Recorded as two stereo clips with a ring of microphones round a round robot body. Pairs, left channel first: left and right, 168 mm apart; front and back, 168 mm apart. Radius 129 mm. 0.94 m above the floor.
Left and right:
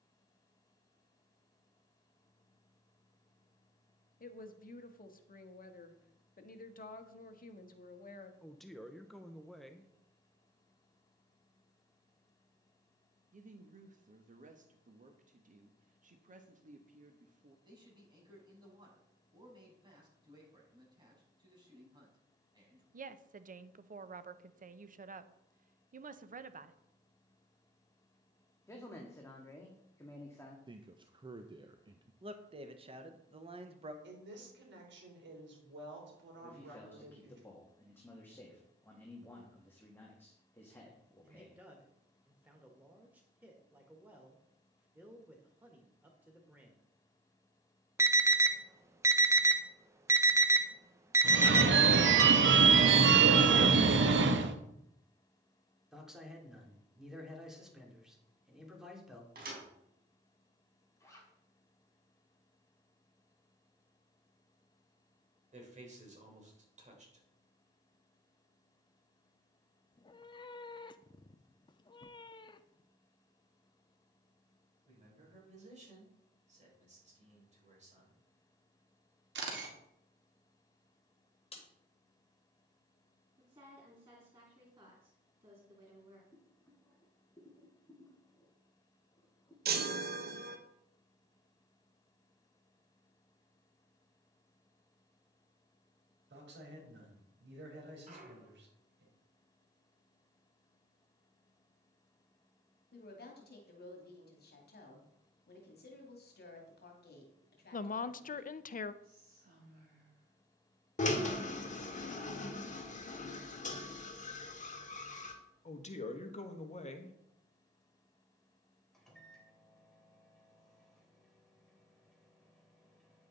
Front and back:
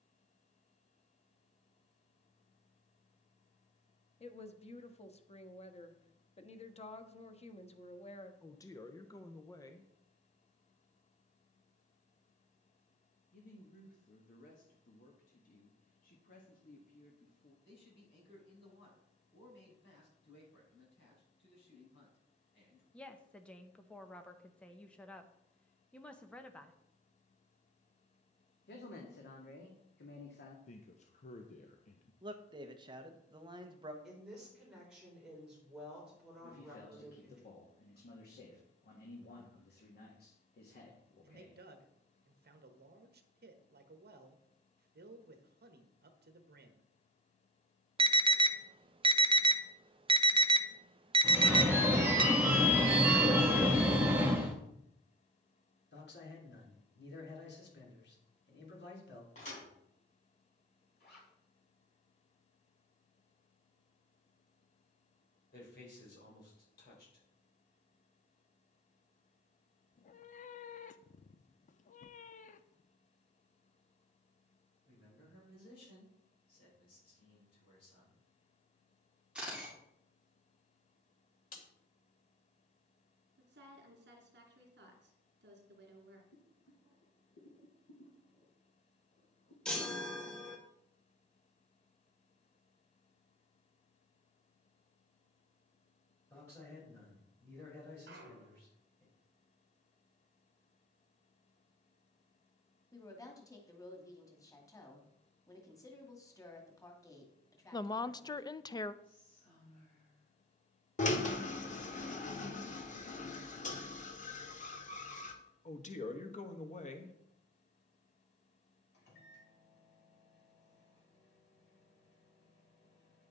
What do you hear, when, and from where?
4.2 s a woman speaking: 55° left, 1.4 m
8.4 s a man speaking: 5° left, 0.8 m
13.3 s a woman speaking: 45° right, 1.1 m
17.6 s a man speaking: 25° right, 6.5 m
22.9 s a woman speaking: 80° right, 0.7 m
28.7 s a man speaking: 15° left, 1.7 m
30.7 s a man speaking: 35° right, 0.8 m
32.2 s a man speaking: 130° right, 1.0 m
34.0 s a woman speaking: 95° right, 3.5 m
36.4 s a man speaking: 15° left, 2 m
41.2 s a man speaking: 170° right, 1.3 m
48.0 s an alarm: 150° right, 0.6 m
51.2 s a phone ringing: 100° right, 0.9 m
55.9 s a man speaking: 5° right, 3 m
59.4 s a thud: 60° right, 4 m
61.0 s a zipper: 20° left, 5.5 m
65.5 s a man speaking: 45° right, 4 m
69.9 s a cat meowing: 30° left, 0.5 m
74.9 s a man speaking: 45° right, 5.5 m
79.3 s a camera shutter: 95° right, 2 m
81.5 s a crack: 35° left, 3 m
83.4 s a woman speaking: 155° right, 2.5 m
86.3 s boiling: 15° left, 3 m
89.7 s a chime: 85° right, 1.1 m
96.3 s a man speaking: 80° right, 4.5 m
98.1 s a clunk: 150° right, 2.0 m
102.9 s a woman speaking: 70° left, 2 m
107.7 s a woman speaking: 65° left, 0.7 m
109.0 s whispering: 65° right, 3 m
111.0 s a drill: 45° left, 1.7 m
115.7 s a man speaking: 45° left, 1.4 m
118.9 s a microwave: 5° left, 3.5 m